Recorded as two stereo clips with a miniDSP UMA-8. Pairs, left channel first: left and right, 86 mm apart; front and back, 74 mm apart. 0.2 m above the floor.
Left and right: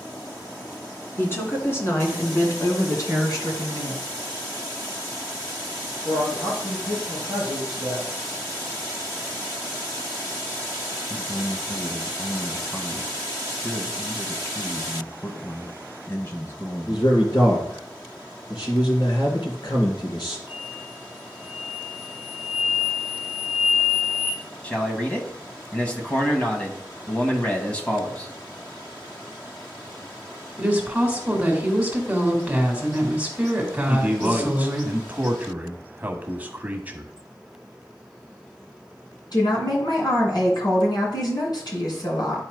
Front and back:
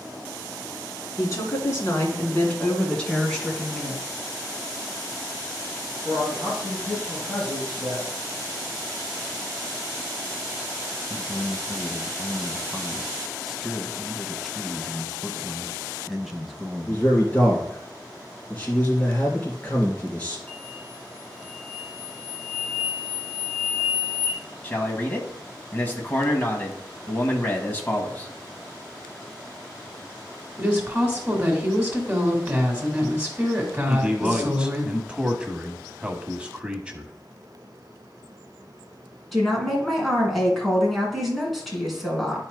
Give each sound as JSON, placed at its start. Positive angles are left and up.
{"t": 1.2, "sound": "a woman speaking", "azimuth_deg": 35, "distance_m": 2.5}
{"t": 6.0, "sound": "a man speaking", "azimuth_deg": 95, "distance_m": 4.0}
{"t": 11.1, "sound": "a man speaking", "azimuth_deg": 95, "distance_m": 1.1}
{"t": 16.9, "sound": "a man speaking", "azimuth_deg": 70, "distance_m": 3.0}
{"t": 20.5, "sound": "an explosion", "azimuth_deg": 85, "distance_m": 4.5}
{"t": 24.6, "sound": "a man speaking", "azimuth_deg": 35, "distance_m": 1.3}
{"t": 30.6, "sound": "a woman speaking", "azimuth_deg": -140, "distance_m": 1.6}
{"t": 33.9, "sound": "a man speaking", "azimuth_deg": -125, "distance_m": 1.1}
{"t": 39.3, "sound": "a woman speaking", "azimuth_deg": 90, "distance_m": 2.0}